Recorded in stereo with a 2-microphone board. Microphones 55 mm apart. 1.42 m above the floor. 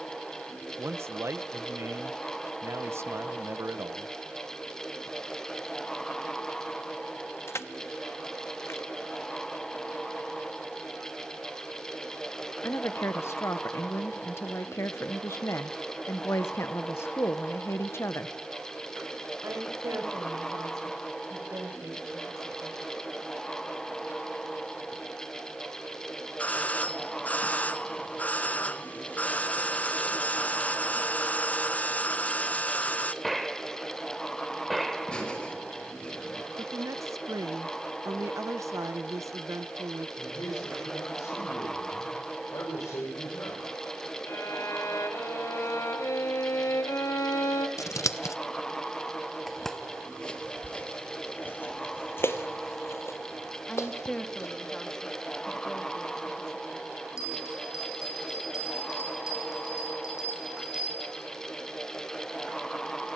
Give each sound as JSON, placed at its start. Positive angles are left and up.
{"t": 0.8, "sound": "a man speaking", "side_deg": -50, "distance_m": 0.9}
{"t": 7.5, "sound": "crushing", "side_deg": 55, "distance_m": 1.1}
{"t": 12.6, "sound": "a woman speaking", "side_deg": 55, "distance_m": 1.2}
{"t": 19.4, "sound": "a woman speaking", "side_deg": -65, "distance_m": 6.0}
{"t": 26.4, "sound": "a doorbell", "side_deg": 25, "distance_m": 0.9}
{"t": 33.2, "sound": "a gunshot", "side_deg": 0, "distance_m": 1.5}
{"t": 35.1, "sound": "laughter", "side_deg": 15, "distance_m": 7.0}
{"t": 36.6, "sound": "a woman speaking", "side_deg": -75, "distance_m": 0.8}
{"t": 40.2, "sound": "a man speaking", "side_deg": 85, "distance_m": 7.5}
{"t": 44.3, "sound": "a violin", "side_deg": 65, "distance_m": 3.0}
{"t": 47.8, "sound": "scissors", "side_deg": 70, "distance_m": 1.0}
{"t": 49.5, "sound": "footsteps", "side_deg": 5, "distance_m": 1.6}
{"t": 53.7, "sound": "a woman speaking", "side_deg": 10, "distance_m": 2.0}
{"t": 57.2, "sound": "a bell", "side_deg": 65, "distance_m": 5.5}